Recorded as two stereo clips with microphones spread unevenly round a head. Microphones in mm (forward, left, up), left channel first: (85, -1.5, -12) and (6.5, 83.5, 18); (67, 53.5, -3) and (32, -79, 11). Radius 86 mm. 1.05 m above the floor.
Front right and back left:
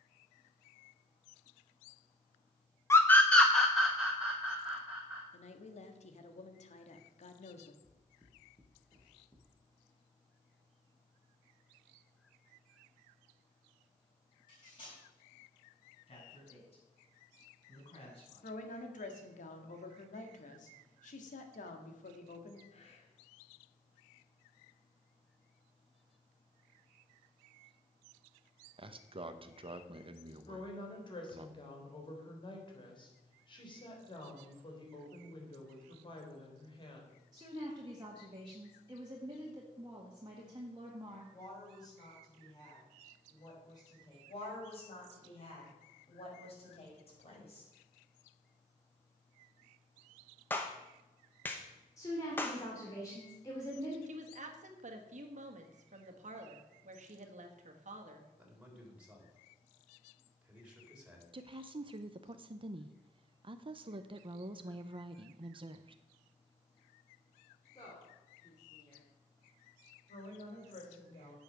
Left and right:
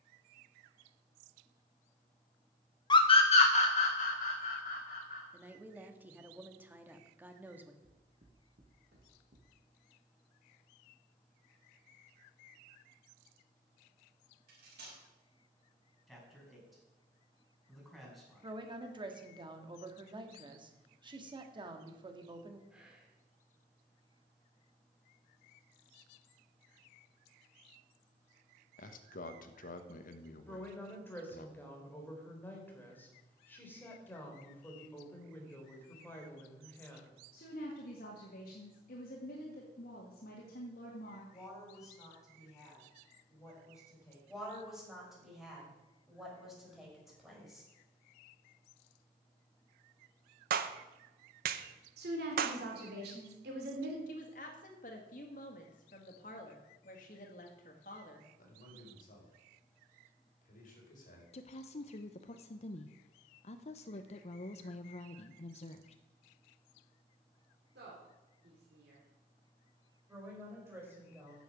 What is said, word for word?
The night we left, he had a woman tied up. God knows what. Chapter eight. The Crab's Farm. Throwing on a dressing gown over her nightdress, she sat down before the open... Asked God to drive my enemy away. Throwing on a dressing gown over her nightdress, she sat down before the open window with her Bible in her hand. Soon after these observations, it was admitted that Wallace might attend Lord Mar. Water was not to be had. What was to take? Water was not to be had. What was to take its place? Soon after these observations, it was admitted he was absent but a few moments from the parlor where she had left her father. And went himself. And he shook his head. To passing through the Porte Saint-Denis, Athos looked at Raoul's way of riding and observed. So, he sneered. Throwing on a dressing gown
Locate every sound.
2.9 s a scream: 15° left, 0.8 m; by 5.2 s 55° left, 2 m
5.3 s a woman speaking: 25° right, 1.5 m
7.8 s footsteps: 130° right, 2.5 m; by 9.5 s 120° right, 3.5 m
14.5 s cutlery clinking: 115° right, 4.5 m
16.1 s a man speaking: 15° right, 6.5 m
18.4 s a woman speaking: 50° right, 1.7 m
22.7 s whispering: 20° right, 3 m
28.8 s a man speaking: 85° left, 1.1 m
30.5 s a woman speaking: straight ahead, 3.5 m
37.3 s a woman speaking: 75° left, 2.0 m
41.3 s a woman speaking: 5° left, 6 m
44.3 s a woman speaking: 15° right, 6 m
50.5 s a clap: 115° right, 0.7 m
52.0 s a woman speaking: 120° right, 3 m
54.1 s a woman speaking: 115° left, 1.7 m
58.4 s a man speaking: 50° left, 4 m
61.3 s a woman speaking: 85° left, 0.6 m
67.8 s a woman speaking: 115° right, 2.5 m
70.1 s a woman speaking: 30° right, 5 m